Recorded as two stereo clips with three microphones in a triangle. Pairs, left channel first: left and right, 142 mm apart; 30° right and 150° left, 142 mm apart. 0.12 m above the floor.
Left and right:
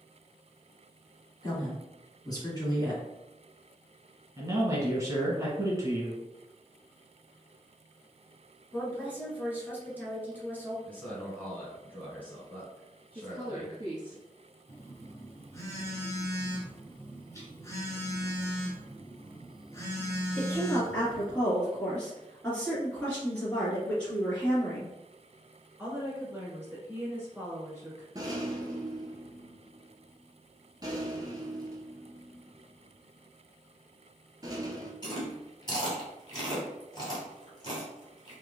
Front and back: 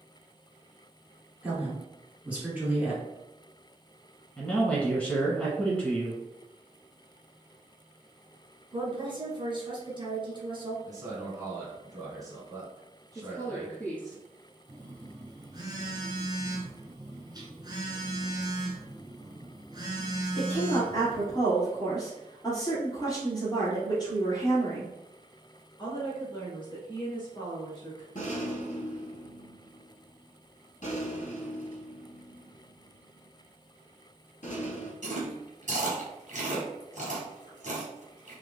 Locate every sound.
1.4 s a woman speaking: 80° left, 1.5 m
4.4 s a man speaking: 90° right, 1.4 m
8.7 s a woman speaking: 155° left, 1.5 m
10.8 s a man speaking: 155° left, 1.7 m
13.2 s a woman speaking: 90° right, 1.6 m
14.7 s a phone buzzing: 135° left, 1.0 m
20.4 s a woman speaking: 15° left, 1.5 m
25.8 s a woman speaking: 25° right, 1.7 m
28.1 s a rattle: 30° right, 0.8 m
35.0 s chewing: 145° left, 1.8 m